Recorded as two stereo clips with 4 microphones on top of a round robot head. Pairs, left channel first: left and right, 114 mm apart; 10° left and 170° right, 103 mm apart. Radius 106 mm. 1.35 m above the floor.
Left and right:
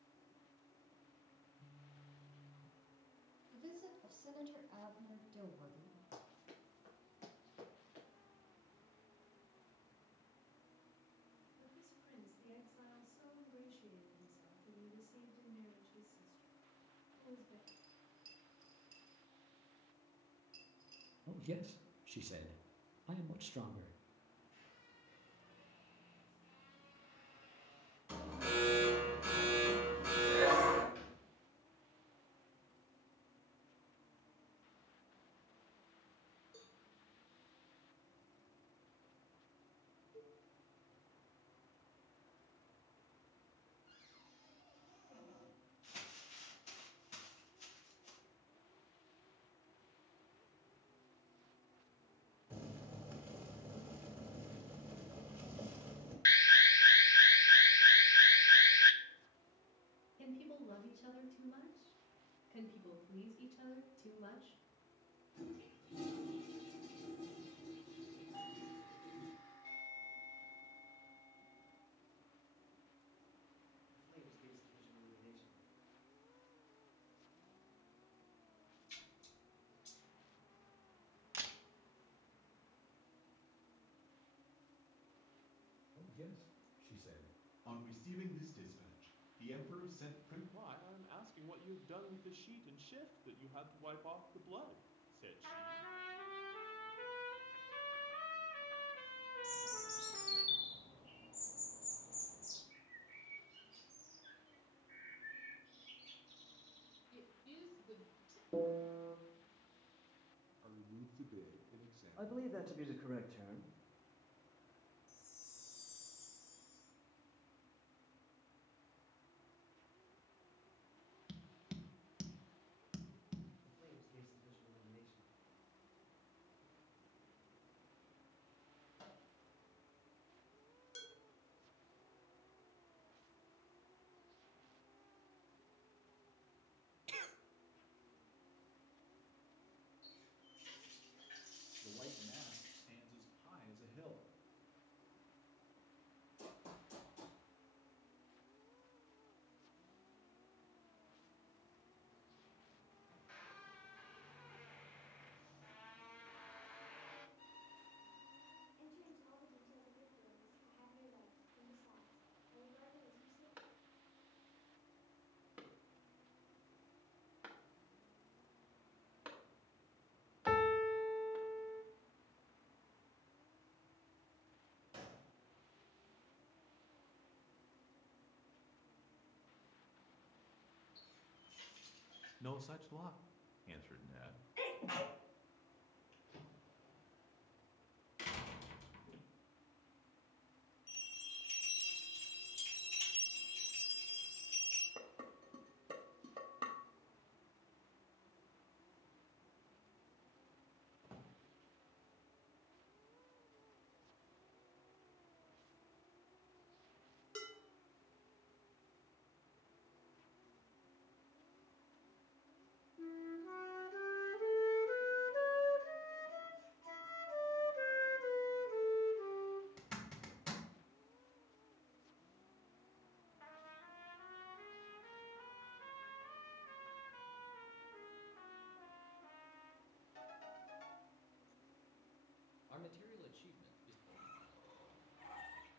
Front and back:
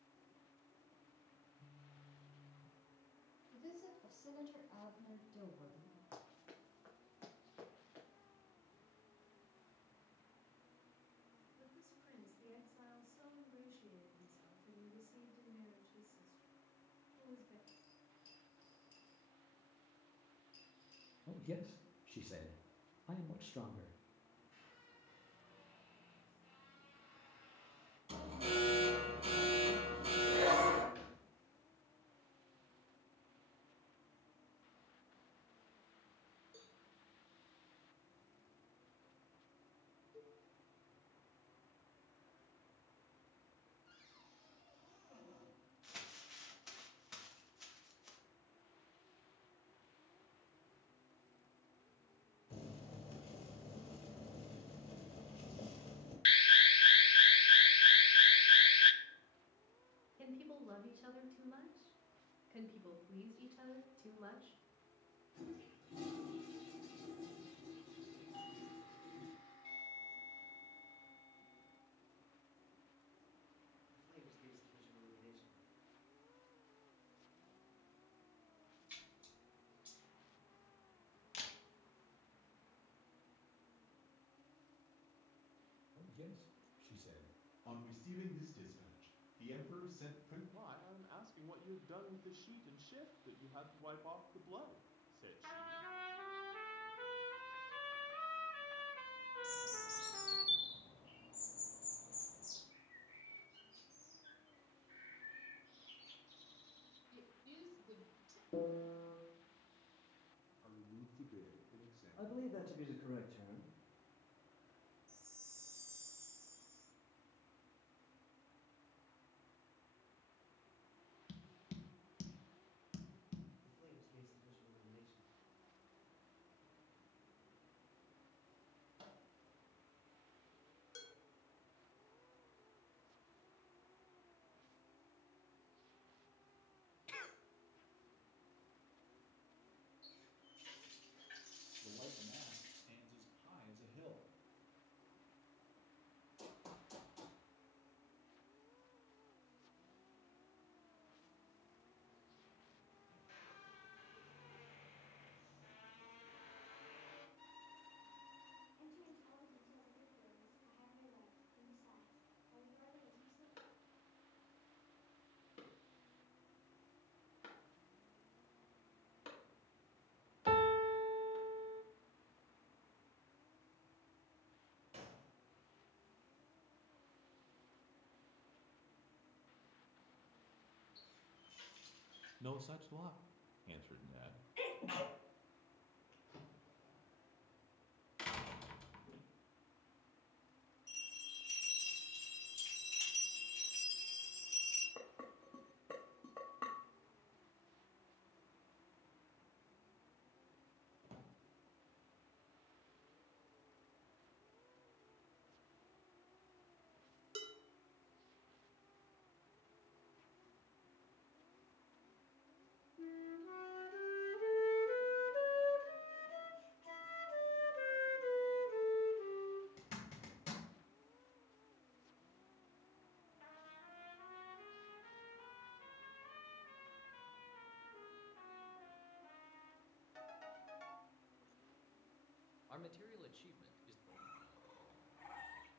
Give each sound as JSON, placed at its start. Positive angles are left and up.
{"t": 1.6, "sound": "a phone buzzing", "azimuth_deg": -90, "distance_m": 1.2}
{"t": 3.5, "sound": "a woman speaking", "azimuth_deg": -45, "distance_m": 1.4}
{"t": 6.1, "sound": "running footsteps", "azimuth_deg": 85, "distance_m": 3.0}
{"t": 11.6, "sound": "a woman speaking", "azimuth_deg": 125, "distance_m": 2.5}
{"t": 17.7, "sound": "a dropped coin", "azimuth_deg": -40, "distance_m": 1.5}
{"t": 21.3, "sound": "a man speaking", "azimuth_deg": -70, "distance_m": 0.5}
{"t": 24.3, "sound": "a squeak", "azimuth_deg": 90, "distance_m": 4.0}
{"t": 28.1, "sound": "an alarm", "azimuth_deg": -170, "distance_m": 2.0}
{"t": 30.9, "sound": "a thud", "azimuth_deg": 115, "distance_m": 3.0}
{"t": 36.5, "sound": "a cowbell", "azimuth_deg": 140, "distance_m": 0.6}
{"t": 40.1, "sound": "a cowbell", "azimuth_deg": 100, "distance_m": 1.6}
{"t": 43.9, "sound": "a cupboard door", "azimuth_deg": 95, "distance_m": 4.0}
{"t": 45.8, "sound": "crumpling", "azimuth_deg": 105, "distance_m": 2.0}
{"t": 52.5, "sound": "boiling", "azimuth_deg": -20, "distance_m": 2.0}
{"t": 56.2, "sound": "an alarm", "azimuth_deg": 35, "distance_m": 0.7}
{"t": 60.2, "sound": "a woman speaking", "azimuth_deg": 115, "distance_m": 1.9}
{"t": 65.3, "sound": "a toilet flushing", "azimuth_deg": 55, "distance_m": 3.5}
{"t": 68.3, "sound": "a doorbell", "azimuth_deg": 35, "distance_m": 2.5}
{"t": 73.9, "sound": "a man speaking", "azimuth_deg": 110, "distance_m": 2.5}
{"t": 78.9, "sound": "a splash", "azimuth_deg": 115, "distance_m": 3.5}
{"t": 81.3, "sound": "a camera shutter", "azimuth_deg": -25, "distance_m": 0.8}
{"t": 86.0, "sound": "a man speaking", "azimuth_deg": 170, "distance_m": 1.8}
{"t": 87.7, "sound": "a man speaking", "azimuth_deg": 50, "distance_m": 1.6}
{"t": 90.5, "sound": "a man speaking", "azimuth_deg": -120, "distance_m": 0.6}
{"t": 95.4, "sound": "a trumpet", "azimuth_deg": 120, "distance_m": 1.1}
{"t": 99.4, "sound": "a bird", "azimuth_deg": 50, "distance_m": 3.0}
{"t": 102.7, "sound": "a bird", "azimuth_deg": -105, "distance_m": 1.2}
{"t": 107.1, "sound": "a woman speaking", "azimuth_deg": 140, "distance_m": 1.8}
{"t": 108.5, "sound": "a piano", "azimuth_deg": -15, "distance_m": 1.6}
{"t": 110.6, "sound": "a man speaking", "azimuth_deg": -40, "distance_m": 0.6}
{"t": 112.2, "sound": "a man speaking", "azimuth_deg": -5, "distance_m": 0.9}
{"t": 115.1, "sound": "a chime", "azimuth_deg": 125, "distance_m": 0.9}
{"t": 121.3, "sound": "tapping", "azimuth_deg": -5, "distance_m": 0.7}
{"t": 123.6, "sound": "a man speaking", "azimuth_deg": 10, "distance_m": 2.0}
{"t": 129.0, "sound": "a microwave", "azimuth_deg": 155, "distance_m": 1.3}
{"t": 130.9, "sound": "dishes clattering", "azimuth_deg": 65, "distance_m": 1.4}
{"t": 137.1, "sound": "a cough", "azimuth_deg": -65, "distance_m": 0.5}
{"t": 140.0, "sound": "a running tap", "azimuth_deg": 90, "distance_m": 4.0}
{"t": 141.8, "sound": "a man speaking", "azimuth_deg": -175, "distance_m": 1.1}
{"t": 146.4, "sound": "running footsteps", "azimuth_deg": 100, "distance_m": 2.5}
{"t": 153.1, "sound": "a squeak", "azimuth_deg": 10, "distance_m": 0.6}
{"t": 157.4, "sound": "a violin", "azimuth_deg": 95, "distance_m": 3.0}
{"t": 158.8, "sound": "a woman speaking", "azimuth_deg": 75, "distance_m": 3.0}
{"t": 163.6, "sound": "a clap", "azimuth_deg": -15, "distance_m": 1.3}
{"t": 170.5, "sound": "a piano", "azimuth_deg": 180, "distance_m": 0.6}
{"t": 174.9, "sound": "a gunshot", "azimuth_deg": -145, "distance_m": 1.0}
{"t": 180.9, "sound": "a running tap", "azimuth_deg": 45, "distance_m": 3.5}
{"t": 182.4, "sound": "a man speaking", "azimuth_deg": 180, "distance_m": 0.5}
{"t": 184.6, "sound": "a sneeze", "azimuth_deg": 35, "distance_m": 1.8}
{"t": 186.1, "sound": "a drawer", "azimuth_deg": 75, "distance_m": 2.0}
{"t": 188.2, "sound": "a door slam", "azimuth_deg": 95, "distance_m": 1.3}
{"t": 190.9, "sound": "a bell", "azimuth_deg": 65, "distance_m": 3.5}
{"t": 195.0, "sound": "dishes clattering", "azimuth_deg": -65, "distance_m": 0.6}
{"t": 201.0, "sound": "a drawer", "azimuth_deg": -170, "distance_m": 0.9}
{"t": 207.3, "sound": "dishes clattering", "azimuth_deg": 170, "distance_m": 0.7}
{"t": 213.0, "sound": "a flute", "azimuth_deg": 30, "distance_m": 0.8}
{"t": 219.8, "sound": "a zipper", "azimuth_deg": 5, "distance_m": 1.6}
{"t": 223.4, "sound": "a trumpet", "azimuth_deg": 25, "distance_m": 1.3}
{"t": 230.2, "sound": "a ringtone", "azimuth_deg": 105, "distance_m": 2.5}
{"t": 232.7, "sound": "a man speaking", "azimuth_deg": 95, "distance_m": 1.1}
{"t": 234.1, "sound": "a squeak", "azimuth_deg": 75, "distance_m": 0.6}